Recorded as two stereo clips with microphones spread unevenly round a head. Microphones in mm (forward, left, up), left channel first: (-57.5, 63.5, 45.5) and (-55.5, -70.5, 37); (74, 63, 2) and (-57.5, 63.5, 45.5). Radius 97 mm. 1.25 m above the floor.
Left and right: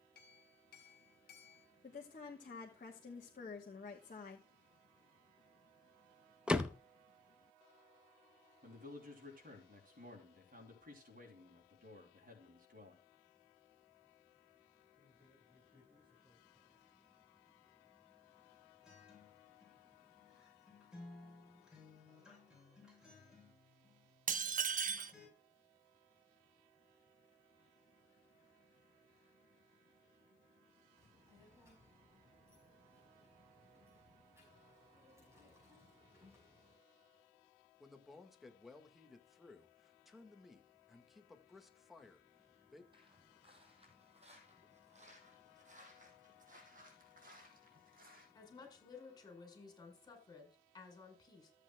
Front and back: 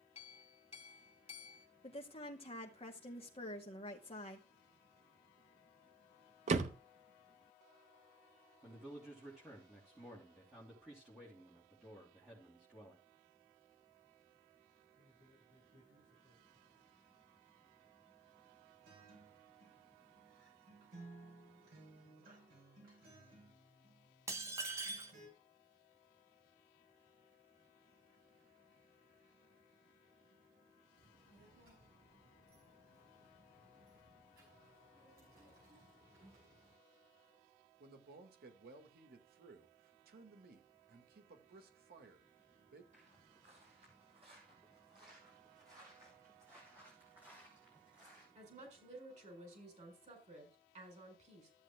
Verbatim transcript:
But this time Tad pressed in the spurs on the right side. When the villagers returned next morning, they found the priest awaiting them at the door of the headman's dwelling. When the bones get well heated through, turn the meat and keep a brisk fire. Bake. As much literature was used on suffrage as on peace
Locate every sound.
0.1 s a clink: 50° left, 1.7 m
1.8 s a woman speaking: 45° left, 1.1 m
6.5 s a door slam: 175° right, 0.8 m
8.6 s a man speaking: 90° right, 3 m
15.0 s a man speaking: 165° right, 9 m
18.8 s a guitar: 175° right, 6.5 m
24.3 s dishes clattering: 115° right, 0.6 m
31.0 s a child speaking: 160° right, 5 m
37.8 s a man speaking: straight behind, 1.7 m
42.9 s footsteps: 140° right, 3.5 m; by 48.2 s 100° right, 4.5 m
48.4 s a woman speaking: 150° left, 5 m